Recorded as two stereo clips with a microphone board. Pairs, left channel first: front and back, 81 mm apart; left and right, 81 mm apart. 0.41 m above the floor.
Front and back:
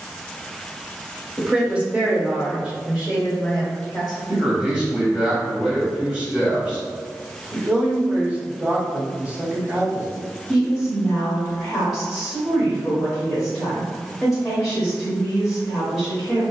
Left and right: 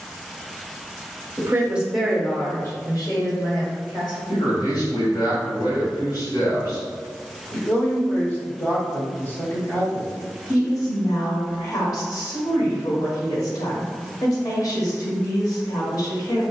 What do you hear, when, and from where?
1.4 s a woman speaking: 110° right, 1.1 m; by 4.2 s 100° left, 2.5 m
4.3 s a man speaking: 105° left, 2.0 m
7.5 s a man speaking: 130° left, 1.1 m
10.5 s a woman speaking: 95° left, 1.2 m